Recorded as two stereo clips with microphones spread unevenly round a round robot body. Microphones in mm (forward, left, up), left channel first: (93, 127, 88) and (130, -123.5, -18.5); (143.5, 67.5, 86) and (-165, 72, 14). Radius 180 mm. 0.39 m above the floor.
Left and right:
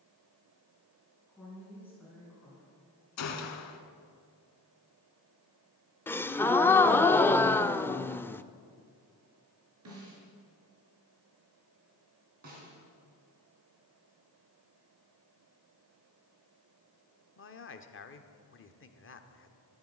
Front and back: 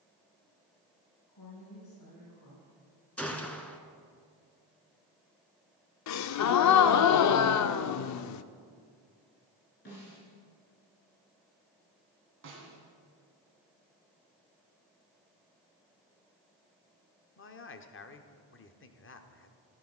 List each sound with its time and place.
1.3 s a woman speaking: 10° left, 5.5 m
3.2 s a gunshot: 85° left, 1.3 m
6.1 s a gasp: 10° right, 0.6 m
9.8 s a snare drum: 65° right, 4.5 m
12.4 s a snare drum: 135° right, 3 m
17.4 s a man speaking: 50° left, 1.2 m